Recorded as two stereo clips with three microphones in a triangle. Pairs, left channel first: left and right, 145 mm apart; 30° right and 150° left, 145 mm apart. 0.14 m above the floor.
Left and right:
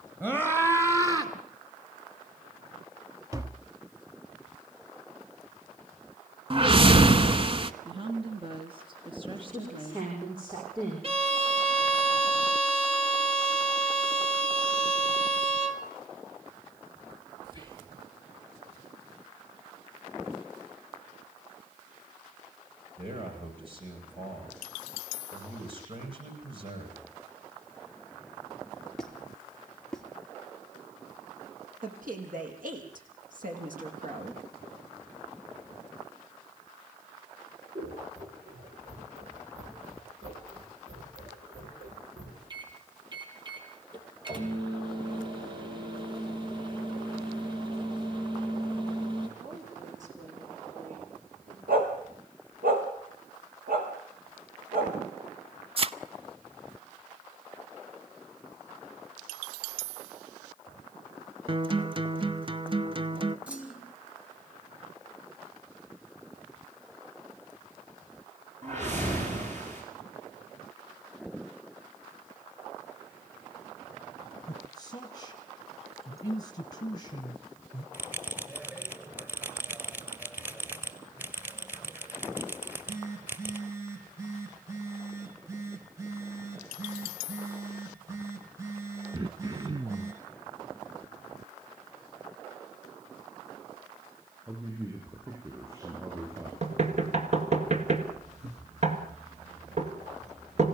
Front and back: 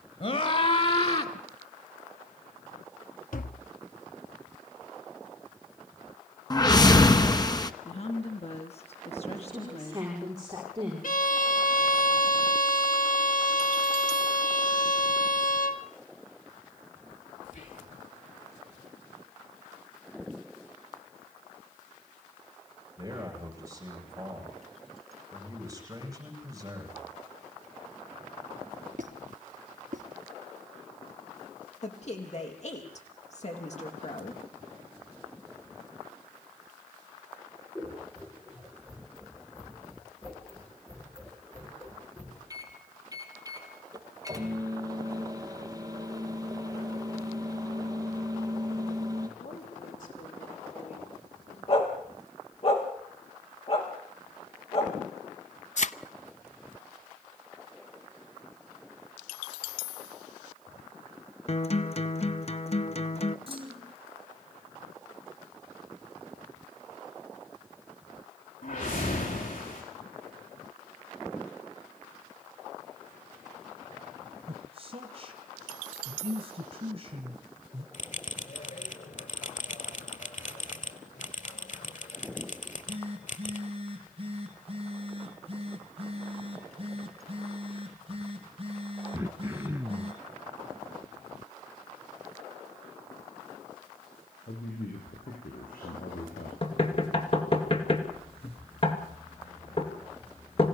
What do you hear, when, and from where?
0.2 s a scream: 15° right, 2.5 m; by 1.3 s 35° right, 2.5 m
3.3 s tapping: 20° right, 0.9 m
6.5 s a whoosh: 70° right, 1.2 m
7.8 s a woman speaking: 50° right, 1.6 m
9.4 s a woman speaking: 140° right, 8 m
11.0 s a violin: 45° right, 1.7 m
17.4 s whispering: 35° right, 3 m
23.0 s a man speaking: 140° right, 9.5 m
29.0 s a squeak: 175° left, 3.5 m
31.8 s a woman speaking: 70° right, 5.5 m
37.8 s scissors: 105° right, 8 m
42.5 s a microwave: 145° right, 3.5 m
49.4 s a woman speaking: 55° right, 9.5 m
51.7 s a dog barking: 80° right, 5.5 m
55.8 s a thud: 50° right, 0.6 m
61.5 s a guitar: 50° right, 0.9 m
63.5 s a clunk: 170° right, 2.5 m
68.6 s a whoosh: 50° right, 7.5 m
74.5 s a man speaking: 135° left, 1.9 m
77.9 s a bell: 15° right, 1.8 m
82.6 s a phone buzzing: 160° right, 5 m
89.1 s throat clearing: 140° right, 1.0 m
94.5 s a man speaking: 20° right, 10 m
96.6 s knocking: 70° right, 2.5 m